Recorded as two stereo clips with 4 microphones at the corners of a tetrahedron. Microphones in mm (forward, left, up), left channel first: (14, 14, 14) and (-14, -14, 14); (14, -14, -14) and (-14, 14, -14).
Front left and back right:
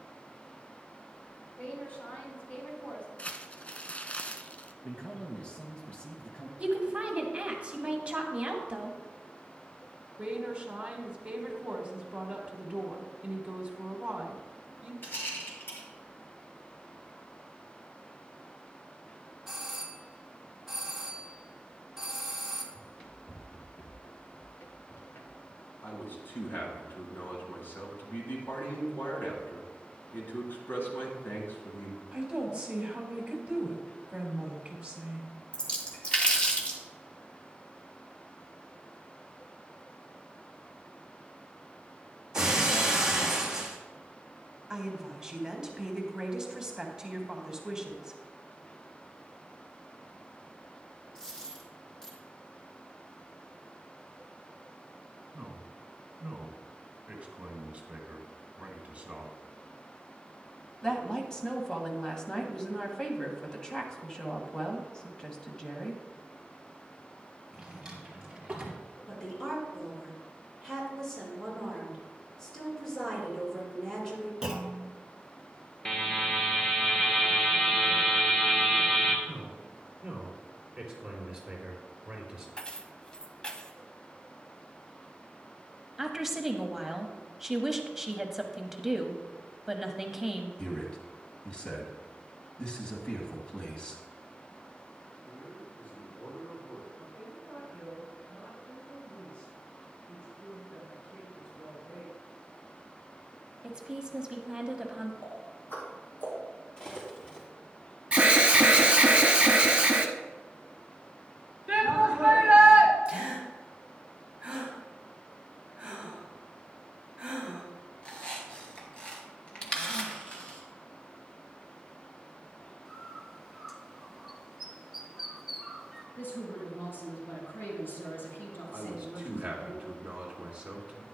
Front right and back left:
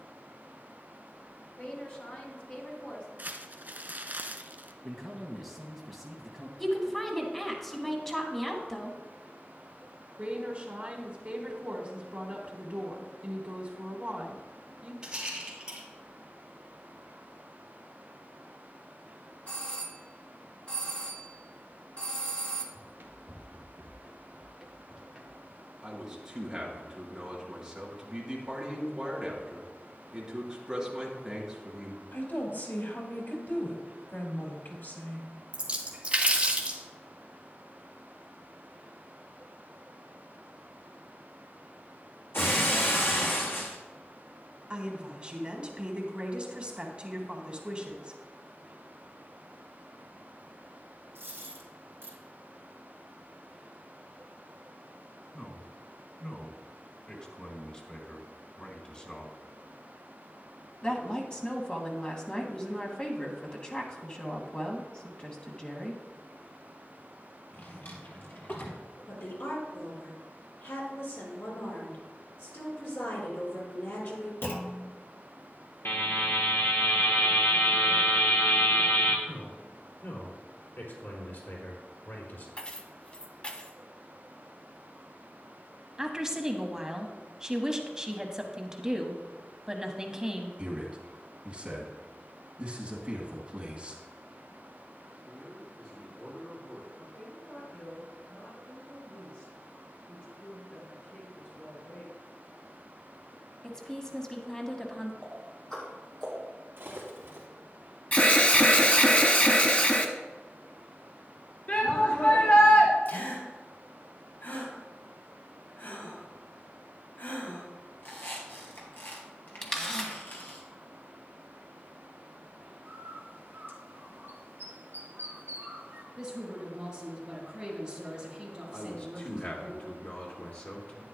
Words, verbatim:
Rain or shine, his favorite horse. When Carlo and his sons receive the company... You can find an axe. You might chop me out, though. Rain or shine, his favorite horse is brought up to the door, and he goes for a ride. You... I was too happy to acknowledge myself to be the party inquired after, and to express my thanks for the... I don't see how they could do it, Grandmother kept saying. I advise you then to pay the greatest respect to your father's wishes. No, no, exclaimed Miss Baker, ready to stop. That light snow falling last night was in our favor, for the tracks will show up well, suggested Jerry. But the Ark Lord, hatless and one-armed, still presided over a menagerie. No, no, exclaimed Miss Baker, ready to stop. After sitting a while, she wished she had something to do, but nothing came. Hear it, he said. This is a fearful place. Its feet must be planted upon... This Hubert of Lawson is but a craven, sir, as a heaped off sin. I was too happy to acknowledge myself to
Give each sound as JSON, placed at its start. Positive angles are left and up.
{"t": 1.6, "sound": "a woman speaking", "azimuth_deg": 0, "distance_m": 2.5}
{"t": 3.2, "sound": "crumpling", "azimuth_deg": 100, "distance_m": 0.6}
{"t": 4.8, "sound": "a man speaking", "azimuth_deg": 45, "distance_m": 1.4}
{"t": 6.6, "sound": "a woman speaking", "azimuth_deg": -125, "distance_m": 1.5}
{"t": 10.2, "sound": "a woman speaking", "azimuth_deg": 165, "distance_m": 1.3}
{"t": 15.0, "sound": "a rattle", "azimuth_deg": 70, "distance_m": 3.0}
{"t": 19.5, "sound": "a doorbell", "azimuth_deg": -55, "distance_m": 1.6}
{"t": 22.7, "sound": "running footsteps", "azimuth_deg": 120, "distance_m": 1.7}
{"t": 25.8, "sound": "a man speaking", "azimuth_deg": 60, "distance_m": 2.5}
{"t": 32.1, "sound": "a woman speaking", "azimuth_deg": -70, "distance_m": 4.0}
{"t": 35.5, "sound": "a splash", "azimuth_deg": 95, "distance_m": 1.9}
{"t": 42.3, "sound": "breaking glass", "azimuth_deg": -60, "distance_m": 1.8}
{"t": 44.7, "sound": "a woman speaking", "azimuth_deg": 165, "distance_m": 1.4}
{"t": 51.1, "sound": "a dropped coin", "azimuth_deg": 120, "distance_m": 3.0}
{"t": 55.3, "sound": "a man speaking", "azimuth_deg": -100, "distance_m": 1.6}
{"t": 60.8, "sound": "a woman speaking", "azimuth_deg": -5, "distance_m": 1.5}
{"t": 67.5, "sound": "a drawer", "azimuth_deg": -65, "distance_m": 2.5}
{"t": 69.1, "sound": "a woman speaking", "azimuth_deg": -35, "distance_m": 4.5}
{"t": 74.4, "sound": "a clunk", "azimuth_deg": -60, "distance_m": 1.2}
{"t": 75.8, "sound": "a buzzer", "azimuth_deg": -30, "distance_m": 1.3}
{"t": 79.3, "sound": "a man speaking", "azimuth_deg": -60, "distance_m": 4.0}
{"t": 82.6, "sound": "keys jangling", "azimuth_deg": -5, "distance_m": 0.7}
{"t": 86.0, "sound": "a woman speaking", "azimuth_deg": 165, "distance_m": 0.9}
{"t": 90.6, "sound": "a man speaking", "azimuth_deg": 95, "distance_m": 1.7}
{"t": 95.3, "sound": "a man speaking", "azimuth_deg": 25, "distance_m": 2.5}
{"t": 97.0, "sound": "a woman speaking", "azimuth_deg": -15, "distance_m": 4.0}
{"t": 103.6, "sound": "a woman speaking", "azimuth_deg": -100, "distance_m": 1.1}
{"t": 105.2, "sound": "ticking", "azimuth_deg": 25, "distance_m": 3.5}
{"t": 106.8, "sound": "cutlery clinking", "azimuth_deg": 105, "distance_m": 3.0}
{"t": 108.1, "sound": "an alarm", "azimuth_deg": -85, "distance_m": 1.0}
{"t": 111.7, "sound": "a shout", "azimuth_deg": -55, "distance_m": 3.0}
{"t": 113.0, "sound": "a gasp", "azimuth_deg": -70, "distance_m": 4.0}
{"t": 118.0, "sound": "a squeak", "azimuth_deg": -10, "distance_m": 2.5}
{"t": 119.6, "sound": "a camera shutter", "azimuth_deg": 15, "distance_m": 1.4}
{"t": 122.8, "sound": "a bird", "azimuth_deg": 135, "distance_m": 2.0}
{"t": 126.2, "sound": "a woman speaking", "azimuth_deg": 65, "distance_m": 4.0}
{"t": 128.7, "sound": "a man speaking", "azimuth_deg": -70, "distance_m": 2.0}